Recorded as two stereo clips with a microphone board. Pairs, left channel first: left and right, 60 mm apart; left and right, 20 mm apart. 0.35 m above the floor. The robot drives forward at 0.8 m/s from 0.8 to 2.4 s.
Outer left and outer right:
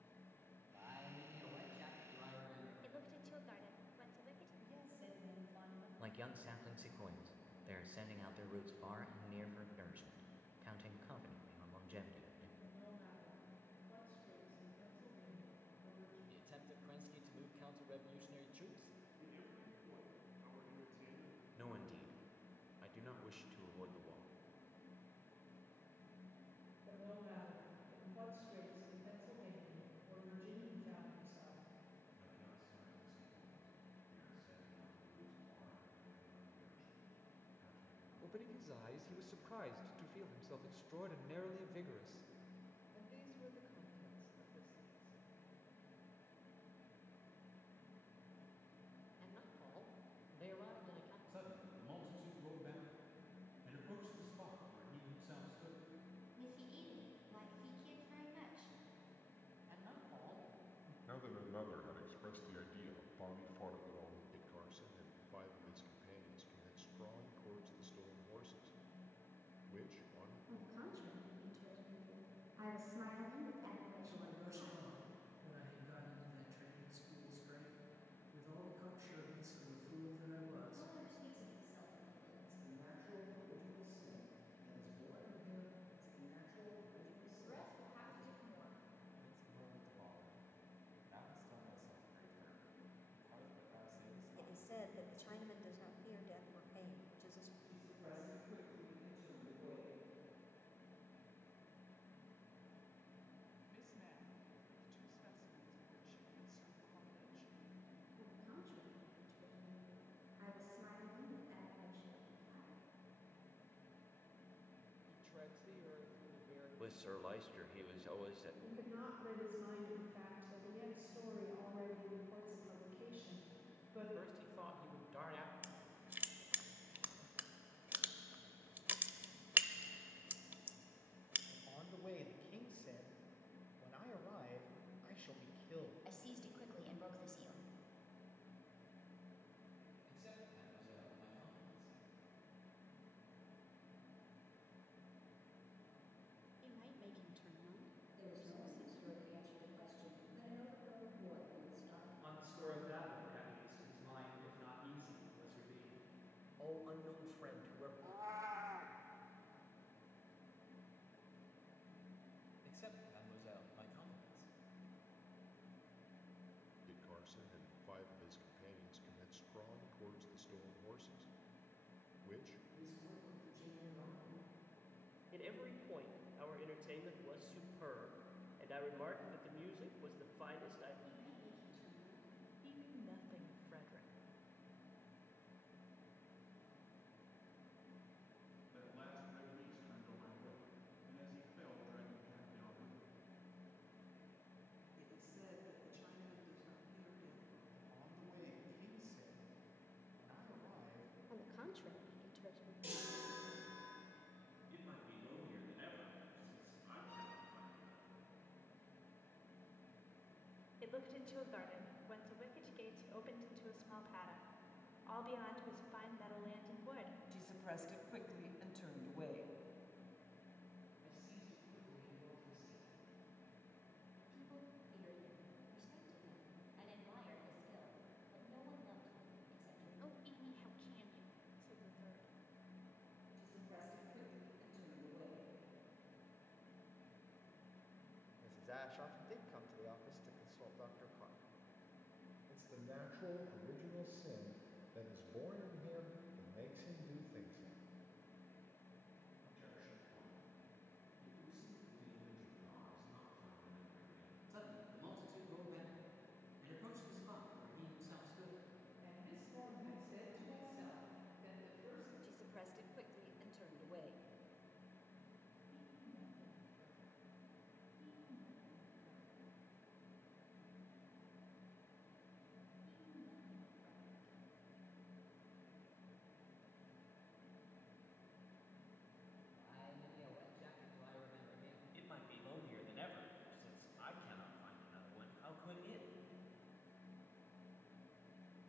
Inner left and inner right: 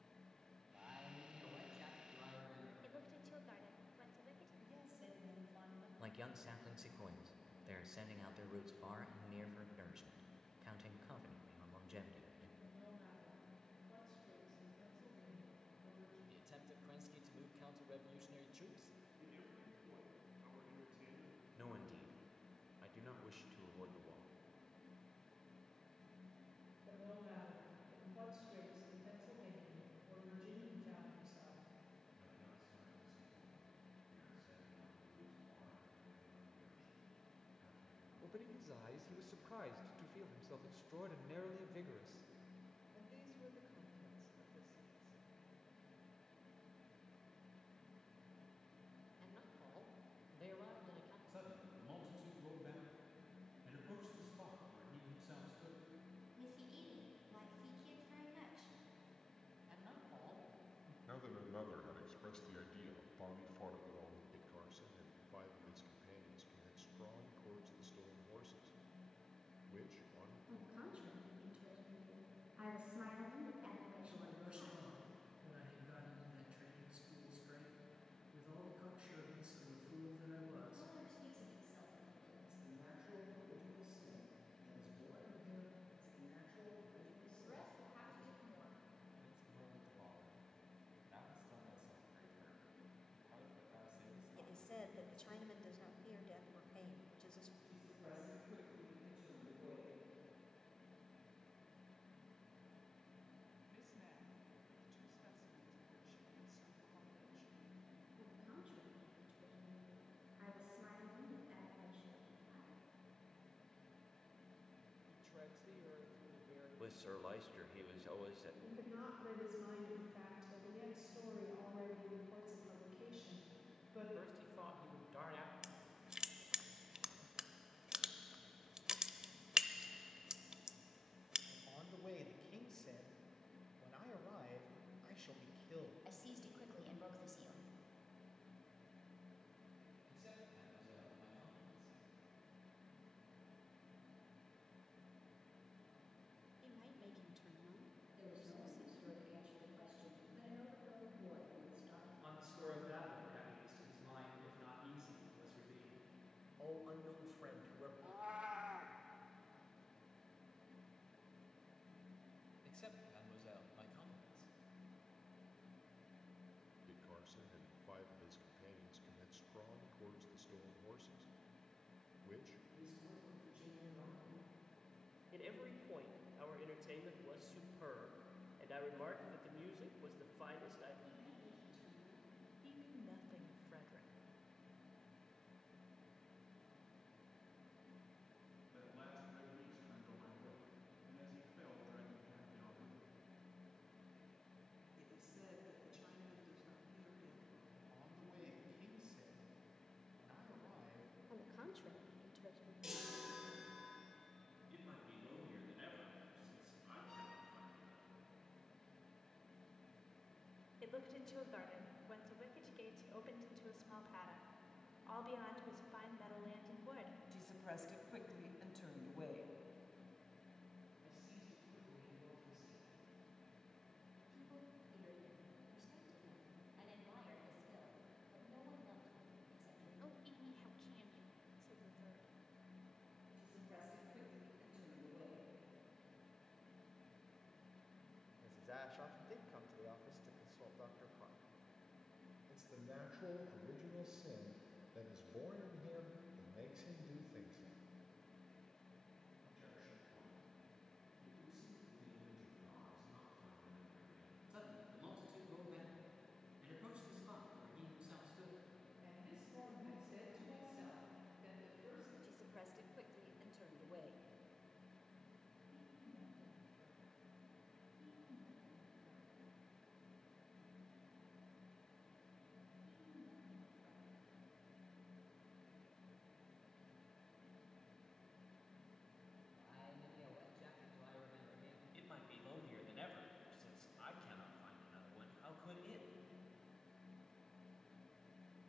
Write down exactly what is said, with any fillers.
By a white chap driving. It looked into a garden. What's a wicket? Yes, it will find them. Like young sapling sequoias, they are sending out their roots far and near for nourishment, counting confidently on longevity. No matter what strikes in Pennsylvania, the attempt at Kerensky to move counter-revolutionary troops? In every point, our entertainment. No, indeed. I do not wish to avoid the wall. But no matter in what straits in Pennsylvania or Virginia he found himself. Like young sapling sequoias, they are sending out their roots far and near for nourishment, counting. Opening his eyes, he was surprised to feel himself extraordinarily vigorous. And these were the contents of the seeds. And nightfall, they arrived at a camp. Suddenly, the multitude rolled back and approached the spot where he himself stood. Miffy eating, like he cared very much. At nightfall. Now that another had expressed the idea of Barley fought it alone, Kit Carson and five of his companions came headstrong towards the stolen horses, which, on the contrary, interested. I was smiling with admiration. So I rushed on when I had gotten into that training school strike, with all the cocksureness of the fool that I was. He never speaks of himself in third. It's the natural habitual sin that is born in him. It's the natural habitual sin. The rest will have to do more. It's the word of the Father. Now he's done himself great hurt. Because the God saves. It is said that the Chinaman does not fear death or pain, which is a... He surprised him quickly and turned away. This man, with two specimens of which he had served confidentially. On the contrary, I was smiling with admiration. He treads the earth with very... With Sir Leicester, he was always at... He could not rid his mind of the fact that the end story already in the courts of publication. But first he thought he would dart out. And on the way, the king said, when I arrive, I shall be killed. I seized it quickly and broke the seal. Accept, mademoiselle, my compliments. He might make him turn on. There is no secure answer to the question, but I know that the war would start. On the score of that, Lord Happiness, his mind, if not easy, was relieved. Oh, unknown friend, whoever... Accept, mademoiselle, my compliments. Kit Carson and five of his companions came headstrong towards the stolen horses, which... It is going from Virginia alone. In every point, our entertainment was superb, and I remarked that the music was the finest I... He might make him turn on. He knew nothing of Frederick. That last red beast turned over and broke, and as he fell, dragged the path down with him. It is said that the Chinaman does not fear death or pain. On the way, the king said, when I arrive... On the contrary, interrupted. It might be lonelier than ever, since I cannot find the door. It looked into a garden, whence a wicket gate opened into a small paddock. All beyond was fine meadowland and wood. She suppressed it quickly and turned away. I seized it quickly and broke the seal. The people feared him, respected him, and admired his skill, but no one loved him except his... Oh, Amy, how can you? Said the third. She suppressed it quickly and turned away. Missus Ashe often did come to the office to consult Doctor Carr. It's the natural, original sin that is born in him that makes him do things like that. Objection one. It would seem that the image of God is not found in every man. Suddenly, the multitude rolled back and approached the spot where he himself stood. At this moment, I said to myself that the first... She suppressed it quickly and turned away. He knew nothing of Frederick. He knew nothing of Frederick. He knew nothing of Frederick. By many a wet jacket do I remember him. It might be lonelier than ever, since I cannot find another one. How could it?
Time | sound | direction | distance
0.7 | a man speaking | 30° right (ahead or behind) | 2.5 m
2.8 | a woman speaking | 5° left (ahead or behind) | 1.1 m
4.6 | a woman speaking | 35° right (ahead or behind) | 2.5 m
6.0 | a man speaking | 30° right (ahead or behind) | 1.0 m
12.6 | a woman speaking | 25° left (ahead or behind) | 5 m
16.3 | a man speaking | 25° right (ahead or behind) | 1.1 m
19.2 | a man speaking | 55° right (ahead or behind) | 3.5 m
21.6 | a man speaking | 5° right (ahead or behind) | 1.2 m
26.9 | a woman speaking | 40° right (ahead or behind) | 6 m
32.1 | a man speaking | 5° right (ahead or behind) | 5.5 m
38.2 | a man speaking | 5° left (ahead or behind) | 0.8 m
42.9 | a woman speaking | 25° left (ahead or behind) | 1.0 m
49.2 | a man speaking | 25° left (ahead or behind) | 1.5 m
51.3 | a man speaking | 30° right (ahead or behind) | 1.9 m
56.4 | a woman speaking | 20° right (ahead or behind) | 3.5 m
59.7 | a man speaking | 45° right (ahead or behind) | 2.5 m
61.1 | a man speaking | 35° left (ahead or behind) | 1.4 m
64.3 | a man speaking | 20° right (ahead or behind) | 1.2 m
70.5 | a woman speaking | 75° right (ahead or behind) | 3 m
74.1 | a man speaking | 65° right (ahead or behind) | 3.5 m
80.7 | a woman speaking | 40° left (ahead or behind) | 3.5 m
82.4 | a man speaking | 45° right (ahead or behind) | 3 m
85.9 | a man speaking | 70° left (ahead or behind) | 5 m
87.4 | a woman speaking | 45° left (ahead or behind) | 1.7 m
89.2 | a man speaking | 65° right (ahead or behind) | 2 m
94.4 | a woman speaking | 45° left (ahead or behind) | 1.2 m
97.6 | a woman speaking | 60° right (ahead or behind) | 7.5 m
103.7 | a woman speaking | 5° left (ahead or behind) | 2 m
108.2 | a woman speaking | 60° right (ahead or behind) | 4 m
115.1 | a woman speaking | 20° right (ahead or behind) | 1.2 m
116.8 | a man speaking | 10° right (ahead or behind) | 1.0 m
118.6 | a woman speaking | 35° right (ahead or behind) | 1.8 m
124.2 | a man speaking | 10° right (ahead or behind) | 1.6 m
125.6 | crushing | 35° right (ahead or behind) | 0.5 m
131.5 | a man speaking | 25° left (ahead or behind) | 1.1 m
136.1 | a woman speaking | 10° left (ahead or behind) | 1.7 m
140.1 | a man speaking | 10° right (ahead or behind) | 6.5 m
146.6 | a woman speaking | 20° right (ahead or behind) | 0.8 m
148.2 | a woman speaking | 75° right (ahead or behind) | 4.5 m
152.2 | a man speaking | 35° right (ahead or behind) | 5 m
156.6 | a man speaking | 10° right (ahead or behind) | 1.6 m
158.0 | a cat meowing | 70° right (ahead or behind) | 1.0 m
162.7 | a man speaking | 45° left (ahead or behind) | 1.4 m
166.9 | a man speaking | 10° right (ahead or behind) | 0.9 m
172.7 | a man speaking | 60° right (ahead or behind) | 7 m
175.3 | a man speaking | 20° right (ahead or behind) | 1.2 m
181.0 | a woman speaking | 30° right (ahead or behind) | 5.5 m
182.6 | a woman speaking | 25° right (ahead or behind) | 1.0 m
188.7 | a man speaking | 15° left (ahead or behind) | 3.5 m
195.0 | a woman speaking | 40° right (ahead or behind) | 3 m
197.7 | a man speaking | 55° right (ahead or behind) | 2.5 m
201.3 | a woman speaking | 5° left (ahead or behind) | 0.9 m
202.8 | a chime | 35° right (ahead or behind) | 4 m
204.7 | a man speaking | 40° right (ahead or behind) | 5.5 m
207.1 | a violin | 35° left (ahead or behind) | 6.5 m
210.8 | a woman speaking | 20° left (ahead or behind) | 1.3 m
217.3 | a woman speaking | 15° left (ahead or behind) | 1.7 m
221.0 | a woman speaking | 25° right (ahead or behind) | 5.5 m
224.2 | a woman speaking | 20° right (ahead or behind) | 3 m
230.0 | a woman speaking | 20° left (ahead or behind) | 0.8 m
233.4 | a woman speaking | 80° right | 5.5 m
238.4 | a man speaking | 5° right (ahead or behind) | 1.1 m
242.5 | a man speaking | 40° right (ahead or behind) | 1.2 m
249.4 | a man speaking | 20° right (ahead or behind) | 6.5 m
254.5 | a man speaking | 60° right (ahead or behind) | 4 m
259.0 | a woman speaking | 50° right (ahead or behind) | 7.5 m
262.2 | a woman speaking | 5° right (ahead or behind) | 1.3 m
265.7 | a woman speaking | 5° left (ahead or behind) | 1.7 m
268.0 | a woman speaking | 25° right (ahead or behind) | 2 m
272.9 | a woman speaking | 15° right (ahead or behind) | 2 m
279.6 | a man speaking | 35° left (ahead or behind) | 1.5 m
281.9 | a man speaking | 35° left (ahead or behind) | 2 m